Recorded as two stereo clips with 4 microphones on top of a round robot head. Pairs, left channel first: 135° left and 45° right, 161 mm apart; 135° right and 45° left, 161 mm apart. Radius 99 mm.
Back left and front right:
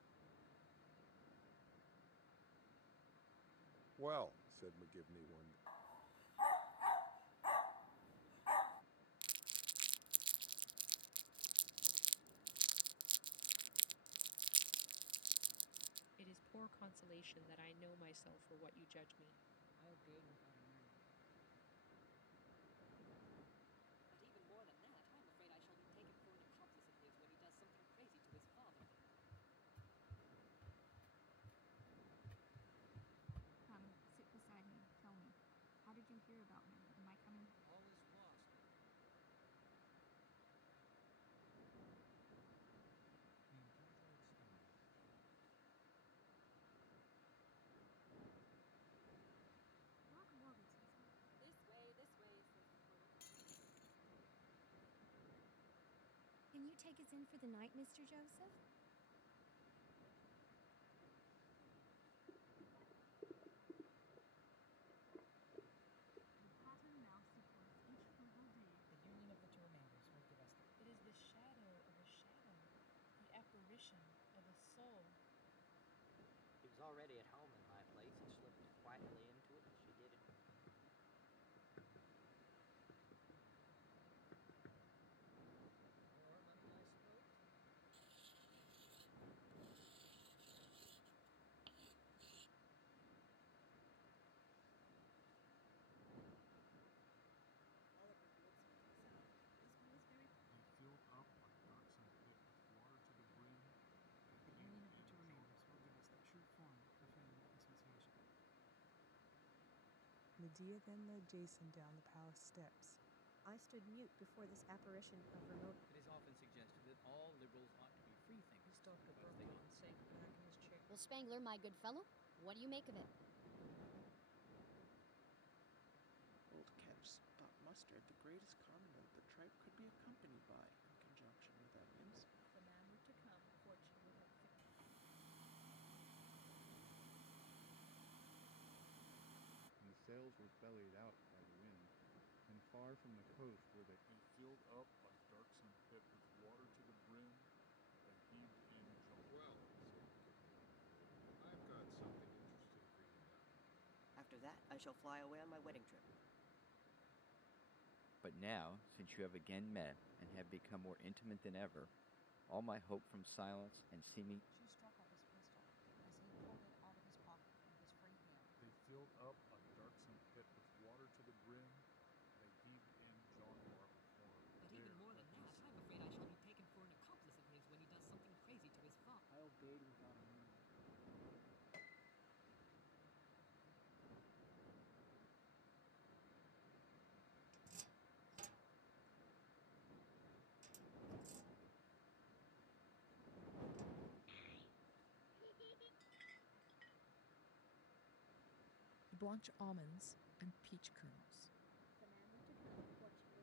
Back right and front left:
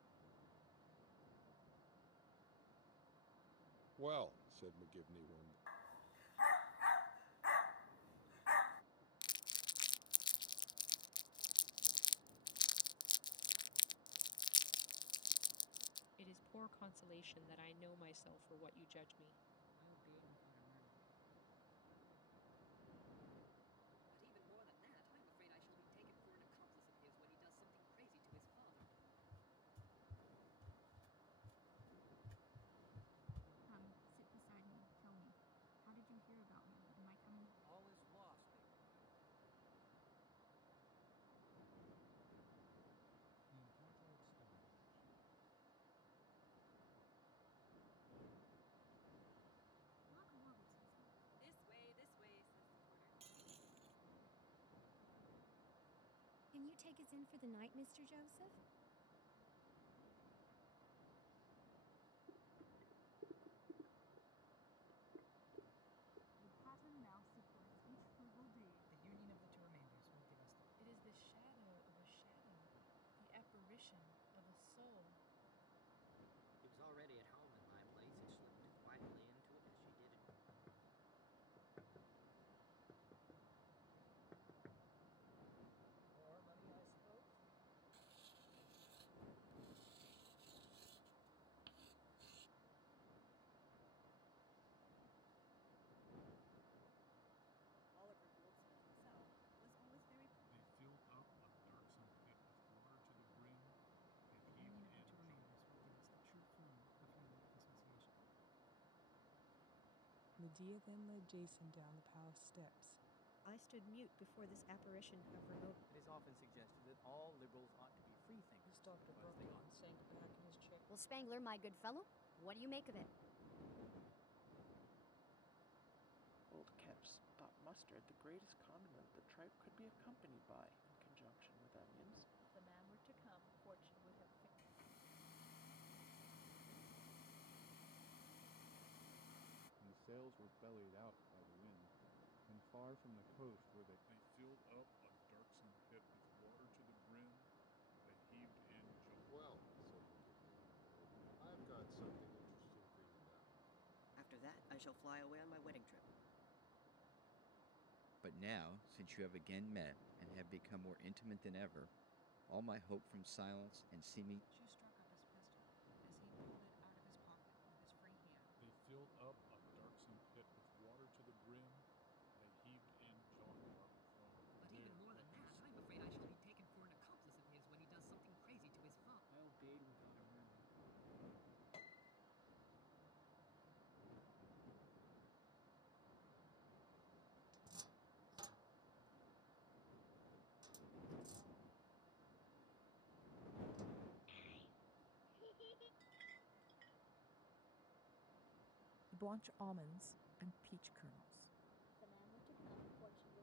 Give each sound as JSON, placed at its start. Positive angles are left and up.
{"t": 4.0, "sound": "a man speaking", "azimuth_deg": 25}
{"t": 5.7, "sound": "a dog barking", "azimuth_deg": -160}
{"t": 9.2, "sound": "crumpling", "azimuth_deg": -85}
{"t": 16.2, "sound": "a woman speaking", "azimuth_deg": 175}
{"t": 19.8, "sound": "a man speaking", "azimuth_deg": 45}
{"t": 24.1, "sound": "a man speaking", "azimuth_deg": 80}
{"t": 28.3, "sound": "a cupboard door", "azimuth_deg": 40}
{"t": 33.7, "sound": "a woman speaking", "azimuth_deg": 45}
{"t": 37.6, "sound": "a man speaking", "azimuth_deg": -35}
{"t": 43.5, "sound": "a man speaking", "azimuth_deg": 110}
{"t": 50.1, "sound": "a woman speaking", "azimuth_deg": 30}
{"t": 51.4, "sound": "a woman speaking", "azimuth_deg": -115}
{"t": 53.2, "sound": "breaking glass", "azimuth_deg": 100}
{"t": 56.5, "sound": "a woman speaking", "azimuth_deg": 0}
{"t": 62.3, "sound": "boiling", "azimuth_deg": 50}
{"t": 66.4, "sound": "a woman speaking", "azimuth_deg": 145}
{"t": 68.9, "sound": "a man speaking", "azimuth_deg": 80}
{"t": 70.8, "sound": "a woman speaking", "azimuth_deg": 85}
{"t": 76.6, "sound": "a man speaking", "azimuth_deg": 50}
{"t": 80.3, "sound": "knocking", "azimuth_deg": 135}
{"t": 86.1, "sound": "a man speaking", "azimuth_deg": -30}
{"t": 87.9, "sound": "writing", "azimuth_deg": 15}
{"t": 98.0, "sound": "a woman speaking", "azimuth_deg": 120}
{"t": 100.5, "sound": "a man speaking", "azimuth_deg": 70}
{"t": 104.5, "sound": "a man speaking", "azimuth_deg": 45}
{"t": 110.4, "sound": "a woman speaking", "azimuth_deg": 10}
{"t": 113.5, "sound": "a woman speaking", "azimuth_deg": -110}
{"t": 115.9, "sound": "a man speaking", "azimuth_deg": 150}
{"t": 118.7, "sound": "a woman speaking", "azimuth_deg": -75}
{"t": 120.9, "sound": "a woman speaking", "azimuth_deg": -75}
{"t": 126.5, "sound": "a woman speaking", "azimuth_deg": -40}
{"t": 132.4, "sound": "a woman speaking", "azimuth_deg": -40}
{"t": 134.6, "sound": "a hair dryer", "azimuth_deg": -100}
{"t": 139.8, "sound": "a man speaking", "azimuth_deg": -15}
{"t": 144.1, "sound": "a man speaking", "azimuth_deg": 20}
{"t": 149.3, "sound": "a man speaking", "azimuth_deg": 155}
{"t": 154.2, "sound": "a man speaking", "azimuth_deg": -135}
{"t": 158.2, "sound": "a man speaking", "azimuth_deg": 55}
{"t": 164.5, "sound": "a woman speaking", "azimuth_deg": 65}
{"t": 168.6, "sound": "a man speaking", "azimuth_deg": 75}
{"t": 174.6, "sound": "a man speaking", "azimuth_deg": 75}
{"t": 179.3, "sound": "a man speaking", "azimuth_deg": 60}
{"t": 181.7, "sound": "a piano", "azimuth_deg": 170}
{"t": 187.5, "sound": "a cupboard door", "azimuth_deg": -15}
{"t": 194.3, "sound": "a child speaking", "azimuth_deg": 170}
{"t": 196.0, "sound": "a clink", "azimuth_deg": 45}
{"t": 199.1, "sound": "a woman speaking", "azimuth_deg": 120}
{"t": 201.9, "sound": "a woman speaking", "azimuth_deg": -75}